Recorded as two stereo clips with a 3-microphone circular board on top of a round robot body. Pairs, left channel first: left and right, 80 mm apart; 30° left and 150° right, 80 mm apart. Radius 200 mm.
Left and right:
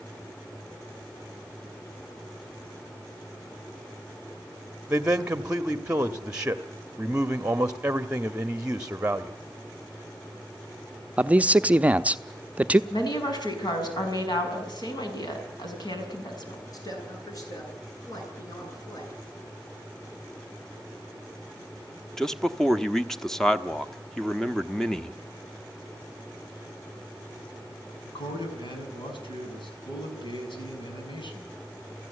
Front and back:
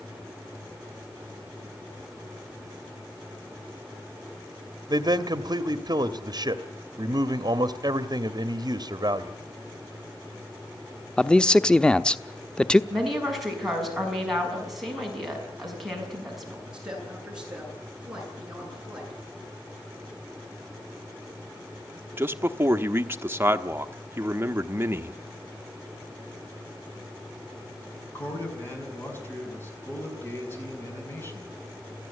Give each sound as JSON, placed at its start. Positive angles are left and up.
{"t": 4.9, "sound": "a man speaking", "azimuth_deg": -165, "distance_m": 1.4}
{"t": 11.2, "sound": "a man speaking", "azimuth_deg": -40, "distance_m": 0.9}
{"t": 12.9, "sound": "a woman speaking", "azimuth_deg": 120, "distance_m": 6.0}
{"t": 16.7, "sound": "a woman speaking", "azimuth_deg": 130, "distance_m": 7.5}
{"t": 22.2, "sound": "a man speaking", "azimuth_deg": 170, "distance_m": 1.3}
{"t": 28.1, "sound": "a man speaking", "azimuth_deg": 95, "distance_m": 6.5}